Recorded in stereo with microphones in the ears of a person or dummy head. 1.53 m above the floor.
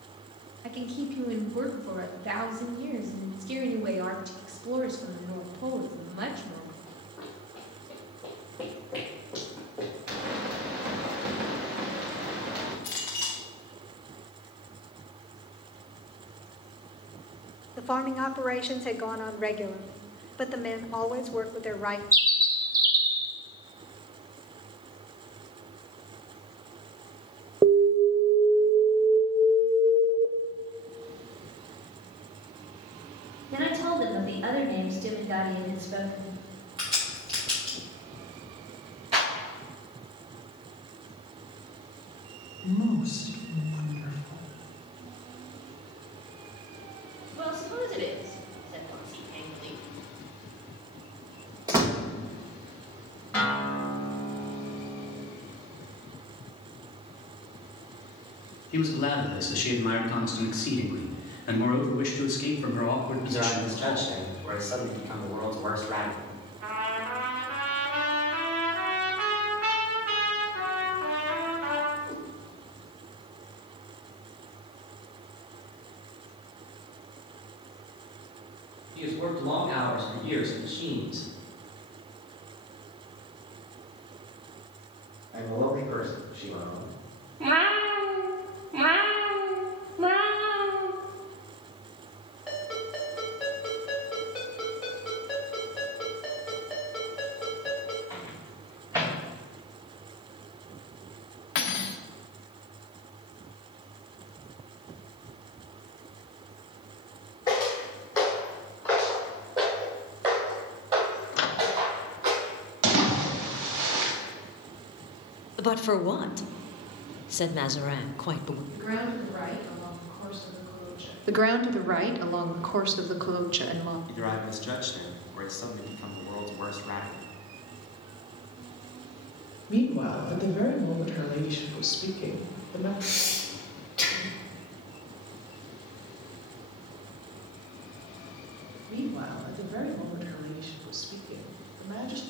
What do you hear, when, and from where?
0.6 s a woman speaking: 55° right (ahead or behind), 1.1 m
6.9 s running footsteps: 5° right (ahead or behind), 1.8 m
10.1 s a pop: 55° right (ahead or behind), 1.8 m
12.8 s a clink: 10° left (ahead or behind), 1.4 m
17.8 s a woman speaking: centre (ahead or behind), 0.5 m
22.1 s a bird: 25° right (ahead or behind), 0.6 m
27.6 s an alarm: 25° right (ahead or behind), 0.6 m
33.5 s a woman speaking: 60° right (ahead or behind), 2.5 m
36.8 s a crack: 30° right (ahead or behind), 3 m
39.1 s a clap: 35° right (ahead or behind), 2 m
42.6 s a woman speaking: 60° left (ahead or behind), 1.2 m
47.4 s a woman speaking: 40° right (ahead or behind), 1.6 m
51.7 s a door slam: 20° right (ahead or behind), 1.2 m
53.3 s a guitar: 5° left (ahead or behind), 2.5 m
58.7 s a man speaking: 45° left (ahead or behind), 1.5 m
63.2 s a man speaking: 25° right (ahead or behind), 3 m
66.6 s a trumpet: 50° right (ahead or behind), 2 m
72.0 s a cat meowing: centre (ahead or behind), 1.9 m
79.0 s a man speaking: 35° right (ahead or behind), 2 m
85.3 s a man speaking: 40° right (ahead or behind), 2 m
87.4 s a cat meowing: 20° right (ahead or behind), 0.8 m
92.5 s a ringtone: centre (ahead or behind), 3 m
98.1 s a microwave: 20° right (ahead or behind), 1.6 m
101.5 s cutlery clinking: 40° left (ahead or behind), 0.9 m
107.5 s footsteps: 10° left (ahead or behind), 1.6 m; by 112.3 s 45° right (ahead or behind), 2.5 m
111.3 s a microwave: 55° left (ahead or behind), 0.7 m
112.8 s a splash: 70° right (ahead or behind), 2.0 m
115.6 s a woman speaking: 55° left (ahead or behind), 0.5 m
118.7 s a woman speaking: 50° right (ahead or behind), 2 m
121.3 s a woman speaking: 70° right (ahead or behind), 0.7 m
124.1 s a man speaking: 80° left, 1.6 m
129.7 s a woman speaking: 40° left (ahead or behind), 1.7 m
133.0 s breathing: centre (ahead or behind), 2.5 m
138.9 s a woman speaking: 85° right, 1.4 m